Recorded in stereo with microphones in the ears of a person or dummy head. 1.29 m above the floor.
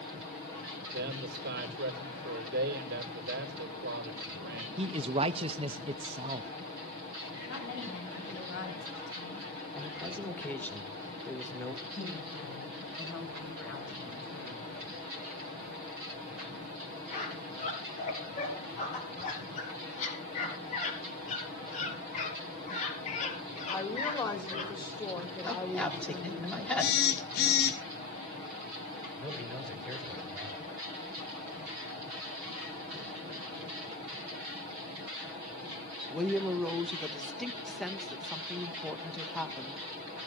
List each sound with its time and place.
0.9 s a man speaking: 55° right (ahead or behind), 4 m
4.8 s a man speaking: 25° right (ahead or behind), 0.7 m
7.5 s a woman speaking: 75° left (ahead or behind), 5.5 m
9.7 s a man speaking: 10° left (ahead or behind), 3.5 m
11.8 s a woman speaking: 80° left, 7.5 m
17.1 s a squeak: 40° left (ahead or behind), 4 m
23.7 s a woman speaking: 25° left (ahead or behind), 2.5 m
25.4 s a man speaking: 5° left (ahead or behind), 3 m
26.8 s a phone buzzing: 60° left (ahead or behind), 3 m
29.2 s a man speaking: centre (ahead or behind), 4.5 m
36.1 s a woman speaking: centre (ahead or behind), 1.1 m